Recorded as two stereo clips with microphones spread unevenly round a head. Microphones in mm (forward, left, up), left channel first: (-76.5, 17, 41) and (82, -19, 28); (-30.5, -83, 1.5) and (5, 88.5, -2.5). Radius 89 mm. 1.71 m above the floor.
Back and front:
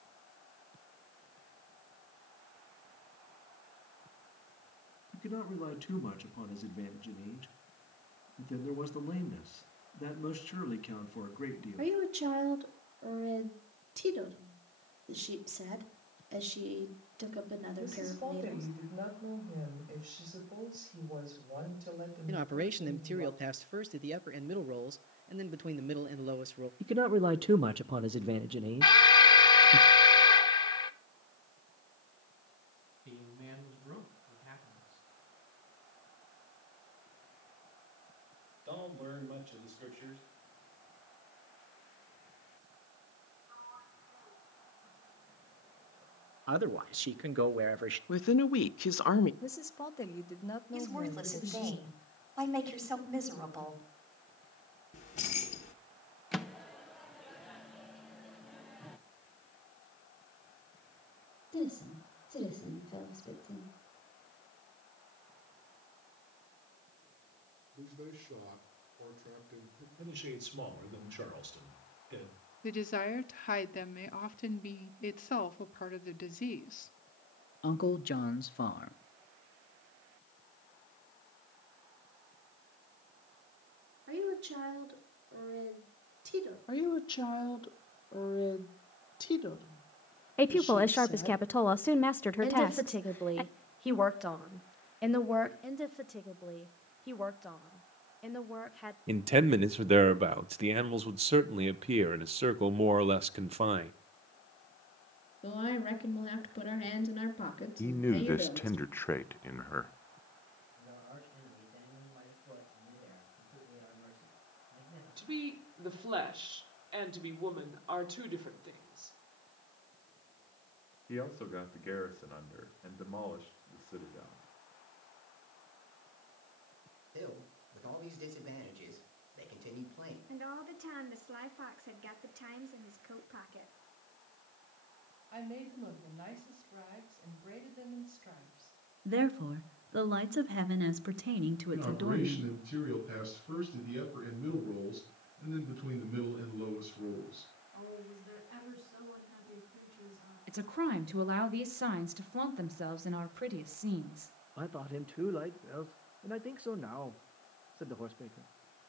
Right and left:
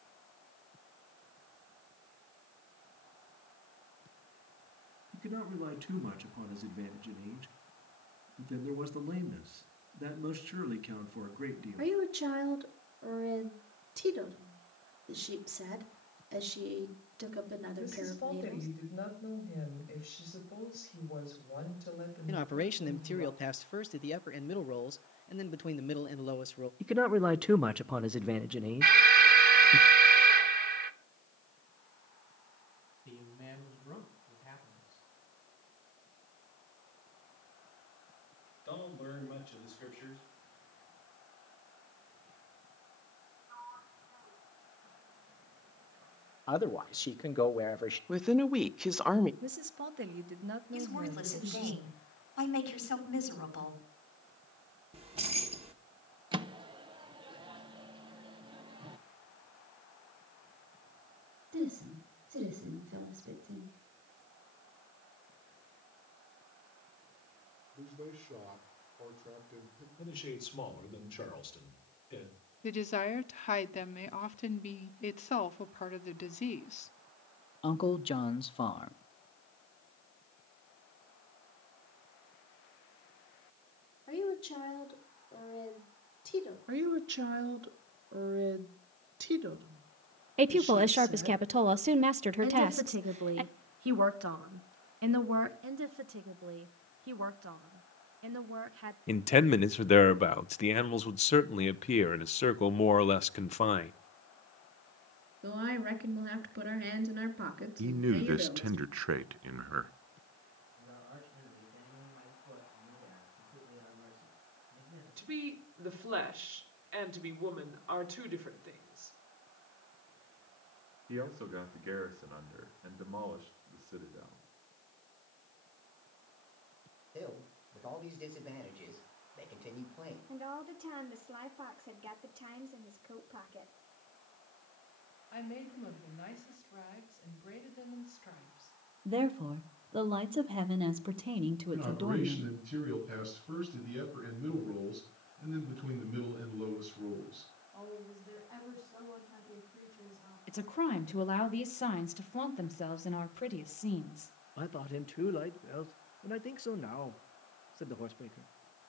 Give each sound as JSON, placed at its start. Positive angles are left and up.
{"t": 5.1, "sound": "a man speaking", "azimuth_deg": 115, "distance_m": 2.5}
{"t": 11.8, "sound": "a woman speaking", "azimuth_deg": 40, "distance_m": 3.0}
{"t": 17.8, "sound": "a woman speaking", "azimuth_deg": -60, "distance_m": 7.5}
{"t": 22.3, "sound": "a man speaking", "azimuth_deg": -60, "distance_m": 0.6}
{"t": 26.8, "sound": "a man speaking", "azimuth_deg": 0, "distance_m": 0.6}
{"t": 28.8, "sound": "an alarm", "azimuth_deg": 105, "distance_m": 1.0}
{"t": 33.0, "sound": "a man speaking", "azimuth_deg": -25, "distance_m": 10.0}
{"t": 38.6, "sound": "a man speaking", "azimuth_deg": -60, "distance_m": 7.0}
{"t": 43.5, "sound": "a sliding door", "azimuth_deg": 65, "distance_m": 3.5}
{"t": 46.5, "sound": "a man speaking", "azimuth_deg": -30, "distance_m": 0.9}
{"t": 48.1, "sound": "a woman speaking", "azimuth_deg": 165, "distance_m": 0.6}
{"t": 49.4, "sound": "a woman speaking", "azimuth_deg": 100, "distance_m": 1.2}
{"t": 50.7, "sound": "a woman speaking", "azimuth_deg": -85, "distance_m": 5.5}
{"t": 54.9, "sound": "keys jangling", "azimuth_deg": 130, "distance_m": 1.3}
{"t": 56.3, "sound": "a microwave", "azimuth_deg": 90, "distance_m": 0.6}
{"t": 61.5, "sound": "a woman speaking", "azimuth_deg": 100, "distance_m": 7.5}
{"t": 67.7, "sound": "a man speaking", "azimuth_deg": 20, "distance_m": 6.0}
{"t": 70.0, "sound": "a man speaking", "azimuth_deg": -35, "distance_m": 6.0}
{"t": 72.6, "sound": "a woman speaking", "azimuth_deg": -150, "distance_m": 0.8}
{"t": 77.6, "sound": "a man speaking", "azimuth_deg": -160, "distance_m": 0.7}
{"t": 84.1, "sound": "a woman speaking", "azimuth_deg": -35, "distance_m": 4.5}
{"t": 86.7, "sound": "a woman speaking", "azimuth_deg": 105, "distance_m": 1.6}
{"t": 90.4, "sound": "a woman speaking", "azimuth_deg": 100, "distance_m": 0.7}
{"t": 92.4, "sound": "a woman speaking", "azimuth_deg": 75, "distance_m": 1.6}
{"t": 95.6, "sound": "a woman speaking", "azimuth_deg": 80, "distance_m": 0.9}
{"t": 99.1, "sound": "a man speaking", "azimuth_deg": -65, "distance_m": 0.7}
{"t": 105.4, "sound": "a woman speaking", "azimuth_deg": 110, "distance_m": 3.5}
{"t": 107.8, "sound": "a man speaking", "azimuth_deg": 90, "distance_m": 0.6}
{"t": 110.8, "sound": "a man speaking", "azimuth_deg": 45, "distance_m": 9.0}
{"t": 115.2, "sound": "a woman speaking", "azimuth_deg": 50, "distance_m": 3.5}
{"t": 121.1, "sound": "a man speaking", "azimuth_deg": 90, "distance_m": 2.0}
{"t": 127.1, "sound": "a man speaking", "azimuth_deg": -5, "distance_m": 6.0}
{"t": 130.3, "sound": "a woman speaking", "azimuth_deg": 15, "distance_m": 3.0}
{"t": 135.3, "sound": "a woman speaking", "azimuth_deg": -55, "distance_m": 7.5}
{"t": 139.1, "sound": "a woman speaking", "azimuth_deg": 15, "distance_m": 1.2}
{"t": 141.7, "sound": "a man speaking", "azimuth_deg": 25, "distance_m": 8.5}
{"t": 147.7, "sound": "a woman speaking", "azimuth_deg": 0, "distance_m": 9.5}
{"t": 150.5, "sound": "a woman speaking", "azimuth_deg": -45, "distance_m": 1.9}
{"t": 154.6, "sound": "a man speaking", "azimuth_deg": -95, "distance_m": 0.8}